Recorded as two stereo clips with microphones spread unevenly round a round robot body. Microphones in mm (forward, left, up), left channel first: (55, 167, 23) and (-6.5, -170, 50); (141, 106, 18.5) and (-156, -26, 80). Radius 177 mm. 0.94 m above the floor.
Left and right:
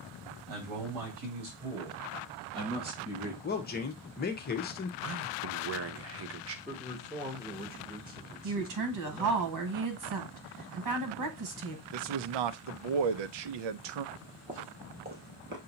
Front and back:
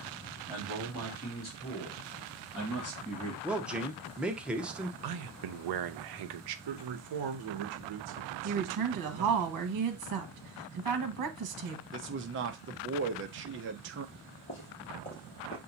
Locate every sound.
0.5 s a man speaking: 70° right, 2.5 m; by 3.3 s 60° right, 4.5 m
3.4 s a man speaking: 100° left, 0.9 m
5.0 s a man speaking: 150° right, 0.7 m
6.7 s a man speaking: 170° left, 0.9 m
8.4 s a woman speaking: 125° right, 1.2 m
11.9 s a man speaking: 95° right, 0.6 m
14.2 s footsteps: 35° right, 2 m; by 15.6 s 55° right, 1.3 m